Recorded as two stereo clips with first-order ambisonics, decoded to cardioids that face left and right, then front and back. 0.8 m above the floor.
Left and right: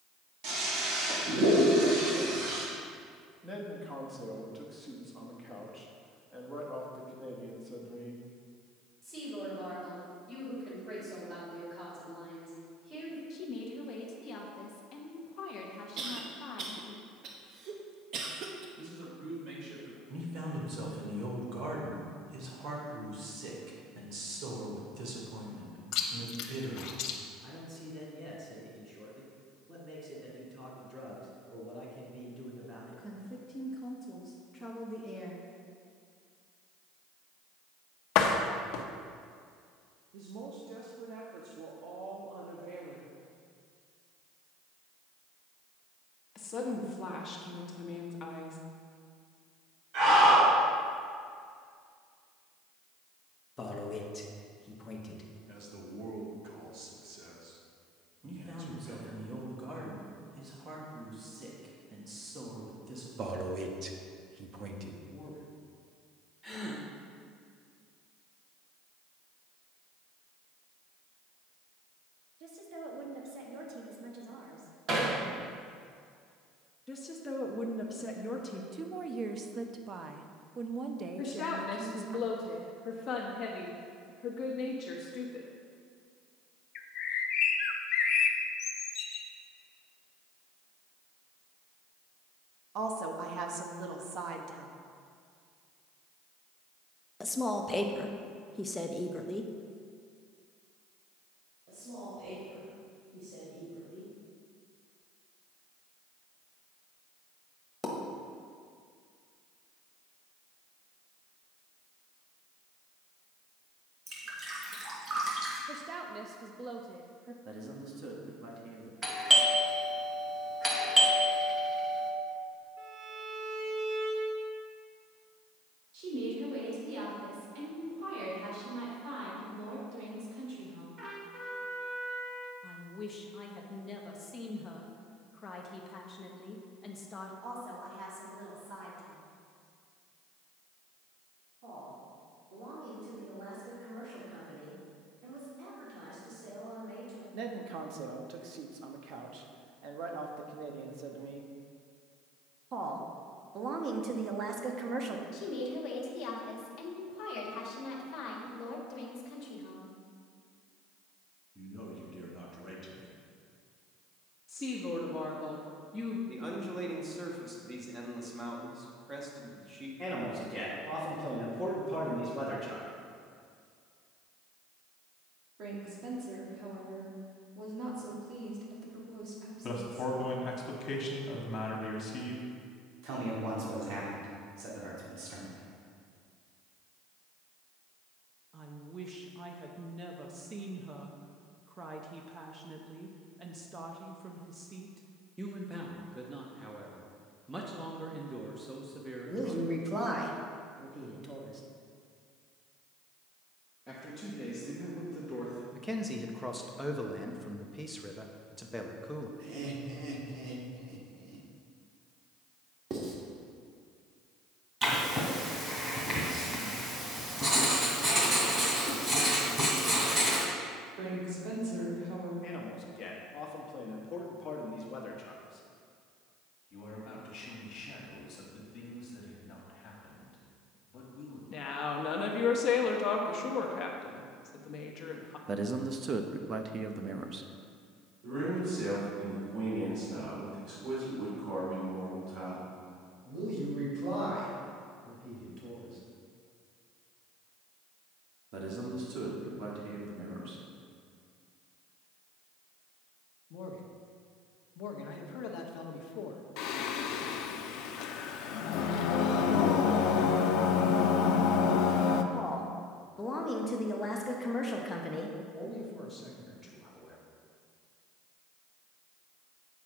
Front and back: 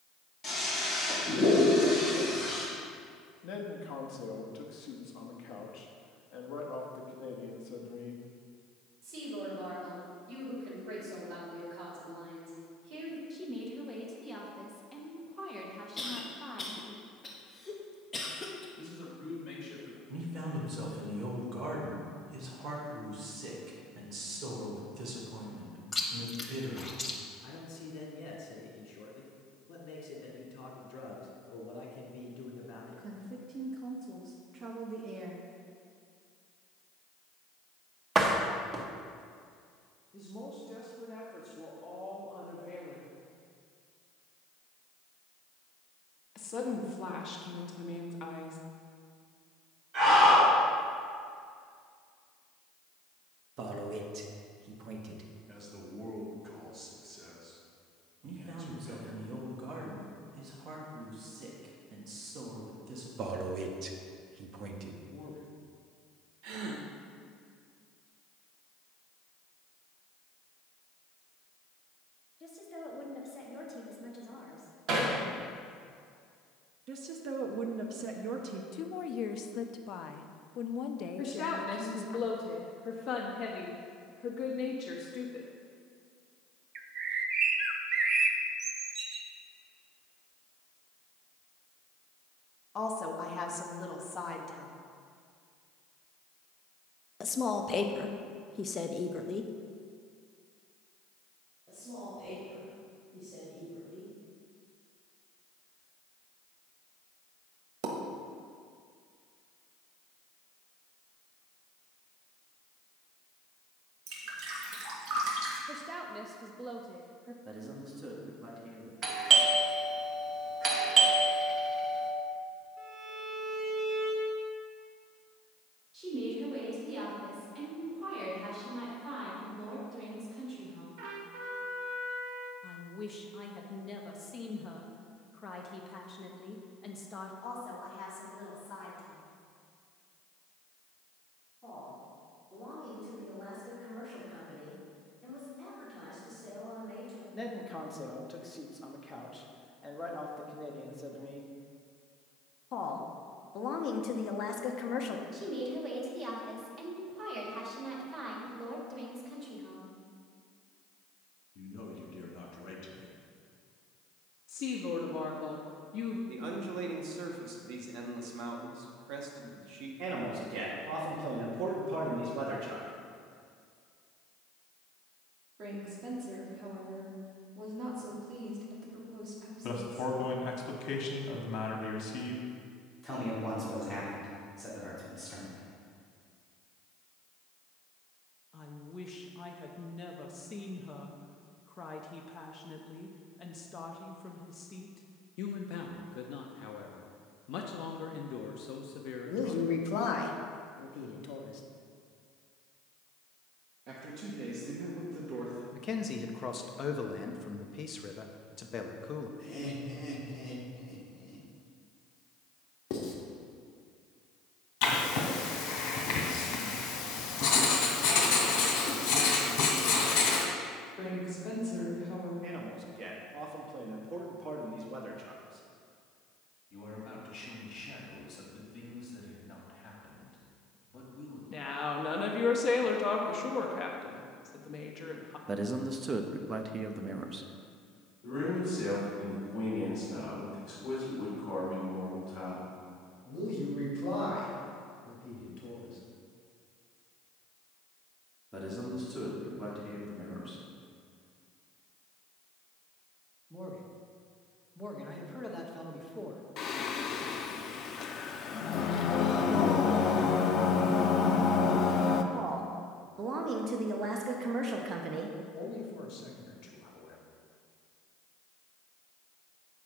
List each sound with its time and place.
0.4 s a toilet flushing: 75° right, 3 m
3.4 s a man speaking: 10° right, 1.2 m
9.0 s a woman speaking: 150° right, 3.5 m
13.3 s a woman speaking: 100° left, 1.0 m
16.0 s a cough: 70° right, 0.8 m
18.8 s a man speaking: 55° right, 3 m
20.1 s a man speaking: 125° right, 2 m
25.9 s chewing: 75° left, 0.9 m
27.4 s a man speaking: 20° right, 2.5 m
33.0 s a woman speaking: straight behind, 0.9 m
38.1 s a door slam: 110° left, 0.9 m
40.1 s a woman speaking: 75° right, 0.9 m
46.4 s a woman speaking: 40° left, 1.1 m
49.9 s a scream: 125° right, 2.5 m
53.6 s a man speaking: 155° left, 1.1 m
55.5 s a man speaking: 110° right, 1.8 m
58.2 s a man speaking: 155° right, 1.3 m
63.2 s a man speaking: 140° right, 0.9 m
65.1 s a man speaking: 15° left, 1.2 m
66.4 s a gasp: 170° right, 1.2 m
72.4 s a woman speaking: 75° right, 1.5 m
74.9 s hammering: 140° right, 1.6 m
76.9 s a woman speaking: 170° left, 0.7 m
78.7 s a woman speaking: 30° right, 0.6 m
81.2 s a woman speaking: 45° left, 0.9 m
86.8 s a bird: 135° left, 0.6 m
92.8 s a woman speaking: 60° right, 0.9 m
97.2 s a woman speaking: 20° left, 0.5 m
101.7 s a woman speaking: 100° right, 3.5 m
107.8 s a pop: 170° left, 1.1 m
114.1 s dripping: 150° right, 2 m
115.7 s a woman speaking: 125° right, 0.5 m
117.5 s a man speaking: 115° right, 1.3 m
119.0 s a doorbell: 160° right, 1.1 m
122.8 s a violin: 115° right, 1.8 m
125.9 s a woman speaking: 100° right, 2.5 m
131.0 s a trumpet: 165° right, 1.0 m
132.6 s a woman speaking: 45° left, 0.9 m
137.4 s a woman speaking: 50° right, 2.0 m
141.6 s a woman speaking: 90° right, 2.5 m
147.3 s a man speaking: 85° right, 1.0 m
152.7 s a woman speaking: 40° right, 0.9 m
155.3 s a woman speaking: 120° left, 1.4 m
161.6 s a man speaking: 10° right, 2 m
164.5 s a woman speaking: 10° left, 1.1 m
166.3 s a man speaking: 165° right, 1.2 m
170.0 s a man speaking: 160° right, 1.3 m
175.6 s a woman speaking: 135° right, 2.0 m
179.6 s a man speaking: 30° left, 1.4 m
183.0 s a man speaking: 85° right, 2 m
188.5 s a woman speaking: 50° right, 0.6 m
195.4 s a man speaking: 10° right, 0.7 m
199.2 s a man speaking: 10° right, 1.1 m
203.9 s a man speaking: 170° right, 1.3 m
205.7 s a man speaking: 5° left, 0.6 m
209.4 s laughter: 65° right, 2.0 m
212.9 s writing: 30° right, 1.5 m
214.8 s writing: 15° right, 2.0 m
221.0 s a woman speaking: 70° right, 3 m
222.4 s a man speaking: 130° left, 1.2 m
226.7 s a man speaking: 50° left, 1.6 m
231.5 s a woman speaking: 55° left, 1.0 m
235.5 s a man speaking: 130° right, 0.5 m
238.2 s a man speaking: 55° right, 3 m
243.2 s a man speaking: 40° right, 3.5 m
248.5 s a man speaking: 100° right, 1.9 m
253.5 s a man speaking: 90° left, 1.0 m
256.6 s singing: 55° left, 0.5 m
262.3 s a woman speaking: 155° left, 0.8 m
265.5 s a man speaking: 10° right, 1.7 m